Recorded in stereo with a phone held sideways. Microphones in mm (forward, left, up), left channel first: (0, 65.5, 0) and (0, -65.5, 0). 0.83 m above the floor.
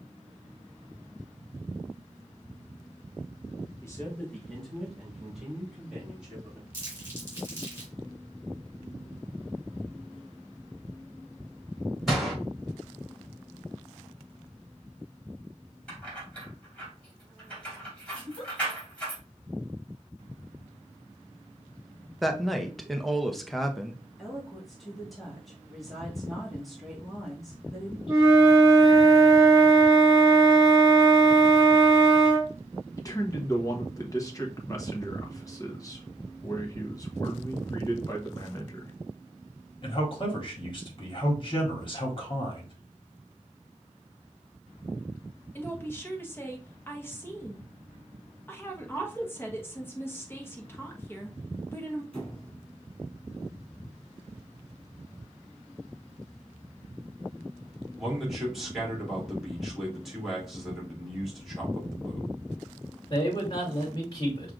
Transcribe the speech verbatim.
He said that the intimate and continued companionship of That night in Olaf's cabin, eloquence to the touch resides not in straight lines, but in... He turned into one of the district messenger offices, where he was warmly greeted by the manager. And how clever she used to be, how generous, how kind. And I'll be sure to say, I see. I haven't often said it since Miss Stacy taught here, but in a... Among the chips scattered about the beach lay the two axes that had been used to chop up the boat. They would not let me keep it.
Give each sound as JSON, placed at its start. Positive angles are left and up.
{"t": 3.8, "sound": "a man speaking", "side_deg": 25, "distance_m": 0.7}
{"t": 6.7, "sound": "crumpling", "side_deg": -15, "distance_m": 3.0}
{"t": 12.1, "sound": "a gunshot", "side_deg": 0, "distance_m": 3.5}
{"t": 15.9, "sound": "keys jangling", "side_deg": 10, "distance_m": 3.5}
{"t": 18.2, "sound": "a giggle", "side_deg": 0, "distance_m": 1.5}
{"t": 22.2, "sound": "a woman speaking", "side_deg": 0, "distance_m": 0.6}
{"t": 24.2, "sound": "a woman speaking", "side_deg": 0, "distance_m": 1.5}
{"t": 28.1, "sound": "a flute", "side_deg": 0, "distance_m": 3.5}
{"t": 33.0, "sound": "a man speaking", "side_deg": 25, "distance_m": 0.9}
{"t": 39.8, "sound": "a man speaking", "side_deg": 40, "distance_m": 1.6}
{"t": 45.5, "sound": "a woman speaking", "side_deg": 15, "distance_m": 1.1}
{"t": 52.1, "sound": "a squeak", "side_deg": 10, "distance_m": 2.0}
{"t": 58.0, "sound": "a man speaking", "side_deg": 0, "distance_m": 2.0}
{"t": 63.1, "sound": "a man speaking", "side_deg": 45, "distance_m": 1.5}